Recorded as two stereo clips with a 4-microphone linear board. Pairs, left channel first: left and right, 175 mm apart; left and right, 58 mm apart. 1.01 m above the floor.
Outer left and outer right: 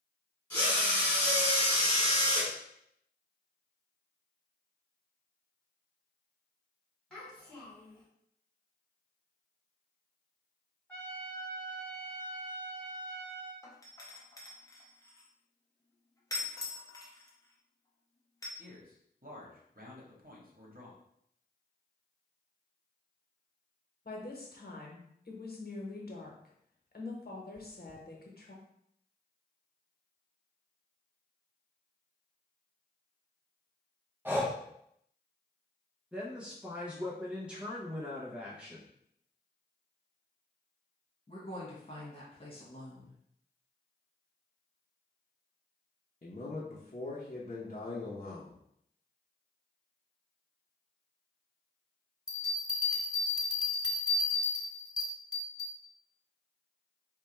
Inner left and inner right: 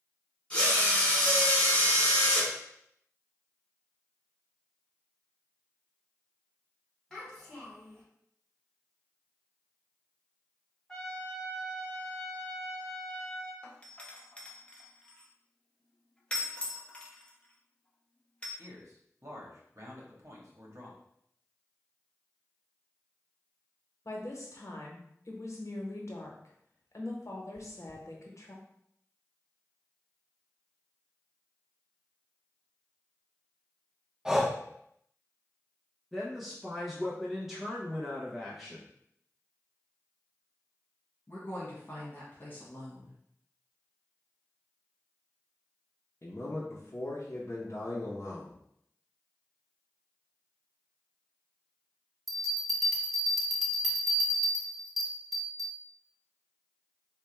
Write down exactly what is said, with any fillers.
Ears, large, round at the points or drop. By this time it was nearly dark, and the father said they could try. Then the spy's weapon in turn went out of action. We're going to find that place alone. A moment before, he had been dying alone.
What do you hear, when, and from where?
0.5 s a drill: 15° left (ahead or behind), 1.8 m
7.1 s a child speaking: 5° left (ahead or behind), 2 m
10.9 s a trumpet: 10° left (ahead or behind), 1.3 m
13.6 s a doorbell: 20° left (ahead or behind), 0.7 m
18.6 s a man speaking: 55° right (ahead or behind), 1.0 m
24.1 s a woman speaking: 60° left (ahead or behind), 0.9 m
27.6 s chewing: 55° left (ahead or behind), 0.8 m
34.2 s breathing: 10° right (ahead or behind), 0.7 m
36.1 s a woman speaking: 5° right (ahead or behind), 0.6 m
41.3 s a woman speaking: 30° left (ahead or behind), 1.3 m
46.2 s a man speaking: 40° left (ahead or behind), 0.7 m
52.3 s a bell: 5° right (ahead or behind), 0.9 m